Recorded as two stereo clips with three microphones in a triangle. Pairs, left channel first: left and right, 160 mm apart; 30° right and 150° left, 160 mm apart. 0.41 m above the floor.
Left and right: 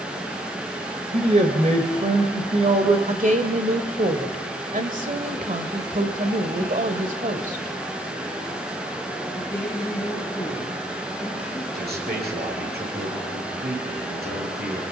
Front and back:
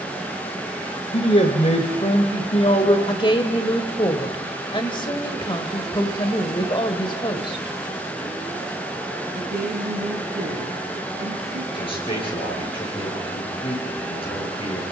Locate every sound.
1.1 s a man speaking: 65° right, 2 m
3.1 s a woman speaking: 80° right, 1.8 m
9.3 s a woman speaking: 165° left, 4.5 m
11.7 s a man speaking: 85° right, 9 m